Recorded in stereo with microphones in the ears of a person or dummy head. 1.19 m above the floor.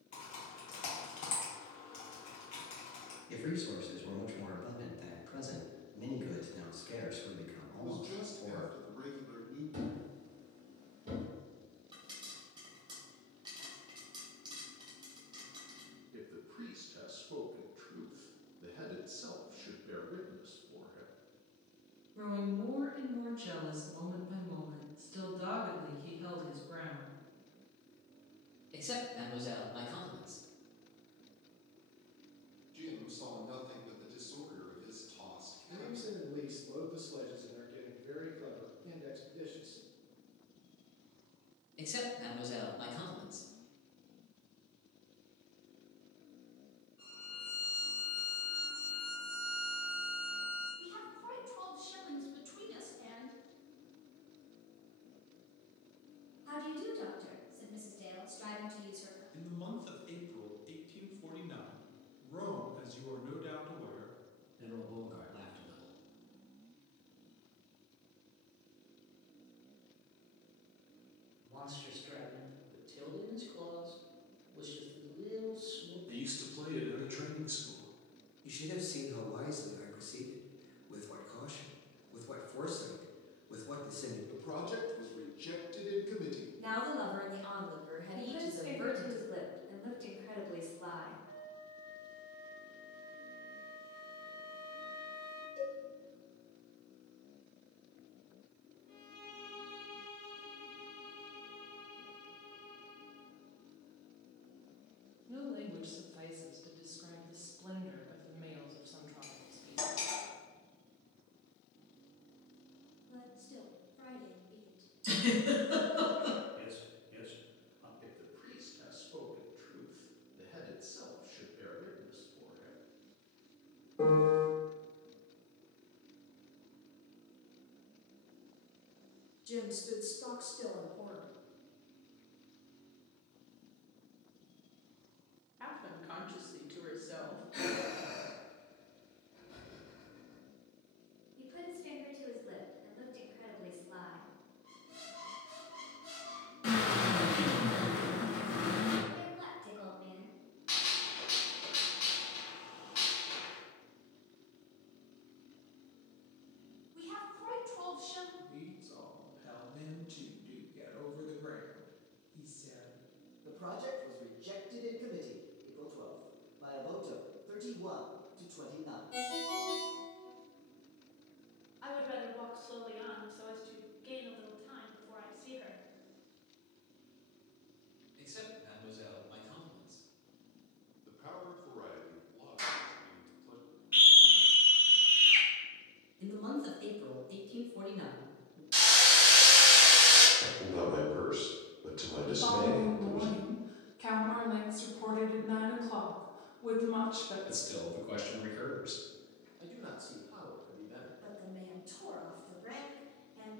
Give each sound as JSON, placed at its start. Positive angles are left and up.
{"t": 0.1, "sound": "typing on a keyboard", "side_deg": 40, "distance_m": 0.8}
{"t": 3.3, "sound": "a man speaking", "side_deg": 80, "distance_m": 1.4}
{"t": 7.7, "sound": "a man speaking", "side_deg": -55, "distance_m": 1.6}
{"t": 9.7, "sound": "a thud", "side_deg": -45, "distance_m": 0.9}
{"t": 11.9, "sound": "a pop", "side_deg": -25, "distance_m": 0.6}
{"t": 16.1, "sound": "a man speaking", "side_deg": -75, "distance_m": 0.5}
{"t": 22.1, "sound": "a woman speaking", "side_deg": -75, "distance_m": 1.7}
{"t": 28.7, "sound": "a man speaking", "side_deg": -5, "distance_m": 0.5}
{"t": 32.7, "sound": "a man speaking", "side_deg": -30, "distance_m": 0.9}
{"t": 35.7, "sound": "a man speaking", "side_deg": -25, "distance_m": 0.7}
{"t": 41.8, "sound": "a man speaking", "side_deg": 70, "distance_m": 1.0}
{"t": 47.0, "sound": "a violin", "side_deg": -30, "distance_m": 1.9}
{"t": 50.8, "sound": "a woman speaking", "side_deg": -75, "distance_m": 1.7}
{"t": 56.5, "sound": "a woman speaking", "side_deg": -55, "distance_m": 1.8}
{"t": 59.3, "sound": "a man speaking", "side_deg": 35, "distance_m": 0.8}
{"t": 64.6, "sound": "a man speaking", "side_deg": -50, "distance_m": 1.3}
{"t": 71.4, "sound": "a man speaking", "side_deg": -20, "distance_m": 0.9}
{"t": 76.1, "sound": "a man speaking", "side_deg": -10, "distance_m": 0.8}
{"t": 78.4, "sound": "a man speaking", "side_deg": 80, "distance_m": 1.1}
{"t": 84.3, "sound": "a man speaking", "side_deg": 55, "distance_m": 1.2}
{"t": 86.6, "sound": "a woman speaking", "side_deg": -85, "distance_m": 0.8}
{"t": 88.1, "sound": "a woman speaking", "side_deg": -85, "distance_m": 1.4}
{"t": 91.2, "sound": "a flute", "side_deg": -50, "distance_m": 0.9}
{"t": 95.6, "sound": "a cowbell", "side_deg": 60, "distance_m": 1.6}
{"t": 98.9, "sound": "a violin", "side_deg": -60, "distance_m": 1.6}
{"t": 105.3, "sound": "a woman speaking", "side_deg": -20, "distance_m": 0.6}
{"t": 109.2, "sound": "cutlery clinking", "side_deg": 20, "distance_m": 0.8}
{"t": 113.1, "sound": "a woman speaking", "side_deg": 40, "distance_m": 0.9}
{"t": 115.0, "sound": "a giggle", "side_deg": -80, "distance_m": 1.7}
{"t": 116.5, "sound": "a man speaking", "side_deg": -70, "distance_m": 0.9}
{"t": 118.0, "sound": "a man speaking", "side_deg": -55, "distance_m": 1.8}
{"t": 124.0, "sound": "a piano", "side_deg": 15, "distance_m": 1.0}
{"t": 129.5, "sound": "a woman speaking", "side_deg": 60, "distance_m": 1.4}
{"t": 135.6, "sound": "a woman speaking", "side_deg": -5, "distance_m": 0.8}
{"t": 137.5, "sound": "breathing", "side_deg": 30, "distance_m": 1.0}
{"t": 141.4, "sound": "a woman speaking", "side_deg": -65, "distance_m": 1.7}
{"t": 144.6, "sound": "a squeak", "side_deg": -75, "distance_m": 1.2}
{"t": 146.6, "sound": "a drill", "side_deg": 70, "distance_m": 1.0}
{"t": 149.1, "sound": "a woman speaking", "side_deg": -30, "distance_m": 0.9}
{"t": 150.7, "sound": "a gunshot", "side_deg": 35, "distance_m": 1.7}
{"t": 156.9, "sound": "a woman speaking", "side_deg": -50, "distance_m": 1.0}
{"t": 158.4, "sound": "a woman speaking", "side_deg": 60, "distance_m": 0.8}
{"t": 163.4, "sound": "a man speaking", "side_deg": -85, "distance_m": 0.5}
{"t": 169.1, "sound": "a ringtone", "side_deg": 75, "distance_m": 0.9}
{"t": 171.8, "sound": "a woman speaking", "side_deg": 0, "distance_m": 0.9}
{"t": 178.2, "sound": "a man speaking", "side_deg": -70, "distance_m": 2.0}
{"t": 181.1, "sound": "a man speaking", "side_deg": 35, "distance_m": 0.7}
{"t": 182.6, "sound": "a clap", "side_deg": -85, "distance_m": 1.6}
{"t": 183.9, "sound": "a scream", "side_deg": -10, "distance_m": 0.6}
{"t": 186.2, "sound": "a man speaking", "side_deg": -70, "distance_m": 0.9}
{"t": 188.7, "sound": "hammering", "side_deg": -65, "distance_m": 1.3}
{"t": 190.4, "sound": "a man speaking", "side_deg": -25, "distance_m": 0.9}
{"t": 192.3, "sound": "a woman speaking", "side_deg": 30, "distance_m": 0.8}
{"t": 197.4, "sound": "a man speaking", "side_deg": 50, "distance_m": 1.2}
{"t": 199.6, "sound": "a man speaking", "side_deg": -40, "distance_m": 0.7}
{"t": 201.2, "sound": "a woman speaking", "side_deg": -20, "distance_m": 1.5}